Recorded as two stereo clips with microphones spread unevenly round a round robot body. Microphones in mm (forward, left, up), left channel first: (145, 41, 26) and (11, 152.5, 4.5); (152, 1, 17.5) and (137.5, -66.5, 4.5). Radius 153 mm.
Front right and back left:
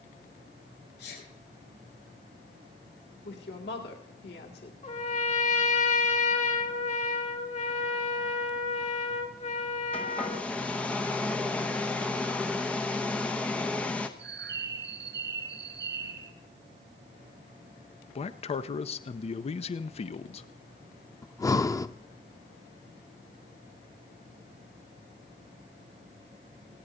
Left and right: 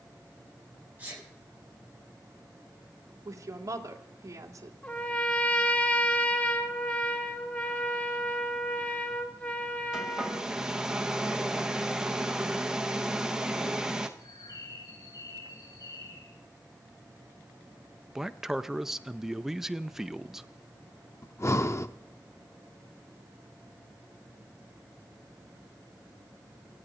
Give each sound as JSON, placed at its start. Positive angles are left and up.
{"t": 1.0, "sound": "a sneeze", "azimuth_deg": -35, "distance_m": 7.5}
{"t": 3.2, "sound": "a woman speaking", "azimuth_deg": -75, "distance_m": 2.5}
{"t": 4.8, "sound": "a trumpet", "azimuth_deg": 5, "distance_m": 3.0}
{"t": 9.9, "sound": "a hair dryer", "azimuth_deg": -130, "distance_m": 0.8}
{"t": 14.2, "sound": "a bird", "azimuth_deg": 130, "distance_m": 3.0}
{"t": 18.1, "sound": "a man speaking", "azimuth_deg": -45, "distance_m": 0.7}
{"t": 21.2, "sound": "breathing", "azimuth_deg": 30, "distance_m": 0.9}